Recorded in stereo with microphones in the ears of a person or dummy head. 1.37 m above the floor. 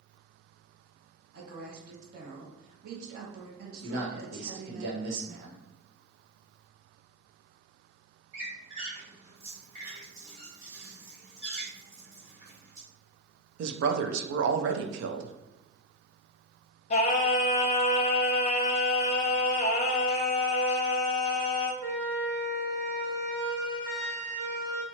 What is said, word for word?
I grasped its barrel, reached upward, and struck. Do not at least condemn this man. His brothers were already killed.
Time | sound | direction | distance
1.3 | a woman speaking | 55° right (ahead or behind) | 1.1 m
3.8 | a man speaking | 70° right (ahead or behind) | 1.3 m
8.3 | a squeak | 50° right (ahead or behind) | 1.7 m
13.6 | a woman speaking | 70° right (ahead or behind) | 0.6 m
16.9 | singing | 40° left (ahead or behind) | 0.6 m
21.8 | a flute | 5° right (ahead or behind) | 1.0 m